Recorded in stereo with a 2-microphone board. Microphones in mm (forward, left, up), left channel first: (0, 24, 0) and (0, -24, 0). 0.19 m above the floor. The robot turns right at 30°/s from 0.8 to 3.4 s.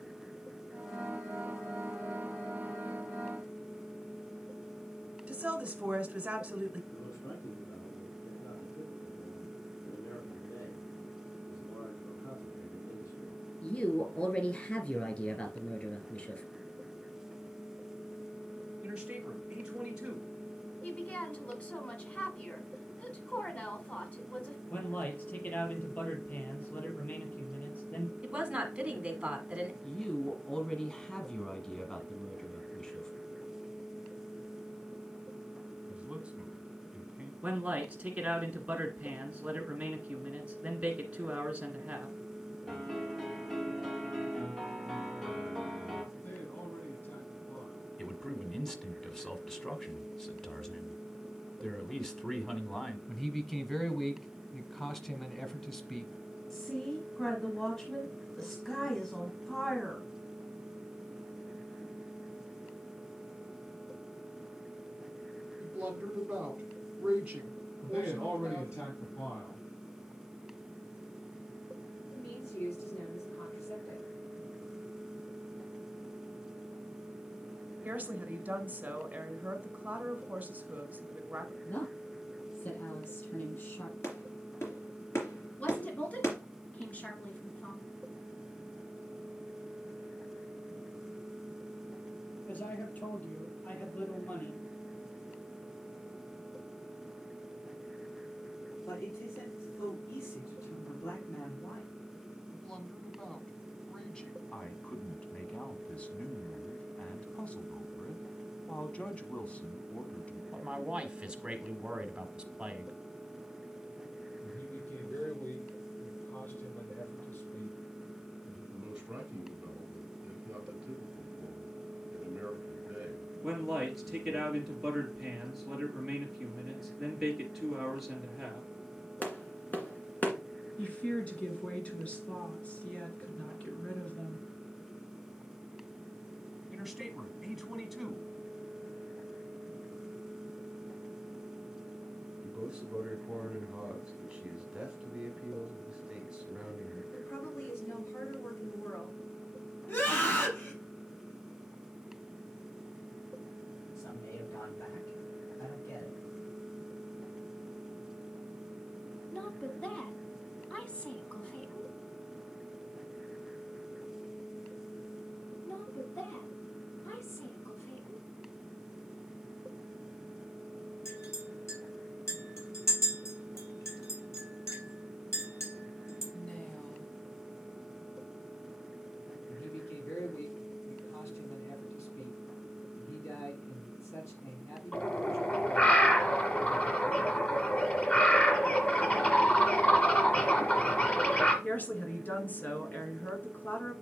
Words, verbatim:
To sell this forest was absolutely... You already have your idea about the murder of Khrushchev. In her stateroom, A twenty-two. He began to look so much happier that Coronel thought it was a... When light, take it out into buttered pans, let it remain a few minutes, then... It was not fitting, they thought, that an... You already have your idea about the murder of Khrushchev. When light, take it out into buttered pans, let it remain a few minutes, then bake it two hours and a half. It would prove an instinct of self-destruction, said Tarzan. There are at least three hunting lions. When he became very weak, it cost him an effort to speak. See, cried the watchman, the sky is on fire. He blundered about, raging. They had already attacked the file. The means used is known as a contraceptive. Scarcely had he done so ere he heard the clatter of horses' hooves moving rapidly. Look, said Alice, turning sharp. Wasn't it bolted? Came sharply from the phone. As I have told you, I have little money. But it isn't so easy to turn a black man white. He blundered about, raging. I couldn't make out this new move and puzzled over it, while Judge Wilson ordered me. But my wife is greatly worried about this plague. When he became very weak, it cost him an effort to speak. The most striking development, if not the typical one, in America today. When light, take it out into buttered pans, let it remain a few minutes, then bake it two hours and a half. He feared to give way to his thoughts, yet could not get rid of them. In her stateroom, A twenty-two. He boasts about her corn and hogs, but she is deaf to the appeals of the states surrounding her. There probably is no harder work in the world. Some may have gone back. I don't get it. Not with that. I say, Uncle Phaeton. Not with that. I say, Uncle Phaeton. Now. When he became very weak, it cost him an effort to speak. He died in such a happy condition. Scarcely had he done so ere he heard the clatter of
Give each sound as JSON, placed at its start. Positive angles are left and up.
{"t": 5.3, "sound": "a woman speaking", "side_deg": -20, "distance_m": 1.1}
{"t": 6.9, "sound": "a man speaking", "side_deg": 75, "distance_m": 4.0}
{"t": 13.6, "sound": "a woman speaking", "side_deg": 30, "distance_m": 2.0}
{"t": 18.8, "sound": "a man speaking", "side_deg": -20, "distance_m": 3.0}
{"t": 20.8, "sound": "a woman speaking", "side_deg": 30, "distance_m": 1.7}
{"t": 24.7, "sound": "a man speaking", "side_deg": 40, "distance_m": 4.5}
{"t": 28.2, "sound": "a woman speaking", "side_deg": -20, "distance_m": 1.7}
{"t": 29.8, "sound": "a woman speaking", "side_deg": 15, "distance_m": 1.4}
{"t": 35.9, "sound": "a man speaking", "side_deg": -25, "distance_m": 1.2}
{"t": 37.4, "sound": "a man speaking", "side_deg": -30, "distance_m": 1.8}
{"t": 42.7, "sound": "a piano", "side_deg": 5, "distance_m": 3.0}
{"t": 46.1, "sound": "a man speaking", "side_deg": 50, "distance_m": 5.5}
{"t": 48.0, "sound": "a man speaking", "side_deg": 10, "distance_m": 1.1}
{"t": 53.1, "sound": "a man speaking", "side_deg": 10, "distance_m": 1.2}
{"t": 56.5, "sound": "a woman speaking", "side_deg": 15, "distance_m": 1.7}
{"t": 65.6, "sound": "a woman speaking", "side_deg": -20, "distance_m": 1.9}
{"t": 67.8, "sound": "a man speaking", "side_deg": 70, "distance_m": 3.5}
{"t": 72.1, "sound": "a woman speaking", "side_deg": 70, "distance_m": 5.0}
{"t": 77.8, "sound": "a woman speaking", "side_deg": -30, "distance_m": 1.3}
{"t": 81.6, "sound": "a woman speaking", "side_deg": 50, "distance_m": 5.0}
{"t": 84.0, "sound": "a clap", "side_deg": 65, "distance_m": 3.0}
{"t": 85.6, "sound": "a woman speaking", "side_deg": 30, "distance_m": 2.5}
{"t": 92.5, "sound": "a man speaking", "side_deg": 40, "distance_m": 4.0}
{"t": 98.9, "sound": "a man speaking", "side_deg": 75, "distance_m": 4.5}
{"t": 102.5, "sound": "a woman speaking", "side_deg": 15, "distance_m": 1.1}
{"t": 104.5, "sound": "a man speaking", "side_deg": 25, "distance_m": 1.1}
{"t": 110.5, "sound": "a man speaking", "side_deg": -20, "distance_m": 1.0}
{"t": 114.4, "sound": "a man speaking", "side_deg": 45, "distance_m": 6.5}
{"t": 118.7, "sound": "a man speaking", "side_deg": -20, "distance_m": 3.0}
{"t": 123.4, "sound": "a man speaking", "side_deg": -5, "distance_m": 3.0}
{"t": 129.2, "sound": "a clap", "side_deg": 35, "distance_m": 2.0}
{"t": 130.8, "sound": "a woman speaking", "side_deg": 25, "distance_m": 2.5}
{"t": 136.7, "sound": "a man speaking", "side_deg": 0, "distance_m": 1.4}
{"t": 142.4, "sound": "a man speaking", "side_deg": -15, "distance_m": 1.3}
{"t": 147.1, "sound": "a woman speaking", "side_deg": 60, "distance_m": 3.5}
{"t": 149.9, "sound": "a scream", "side_deg": 55, "distance_m": 5.0}
{"t": 153.9, "sound": "a man speaking", "side_deg": 65, "distance_m": 5.0}
{"t": 159.3, "sound": "a woman speaking", "side_deg": 20, "distance_m": 1.2}
{"t": 165.7, "sound": "a woman speaking", "side_deg": 65, "distance_m": 4.0}
{"t": 171.1, "sound": "a clink", "side_deg": 70, "distance_m": 3.5}
{"t": 176.3, "sound": "a woman speaking", "side_deg": 25, "distance_m": 1.5}
{"t": 179.5, "sound": "a man speaking", "side_deg": 65, "distance_m": 3.0}
{"t": 184.9, "sound": "a bird", "side_deg": 30, "distance_m": 1.6}
{"t": 191.6, "sound": "a woman speaking", "side_deg": 40, "distance_m": 1.9}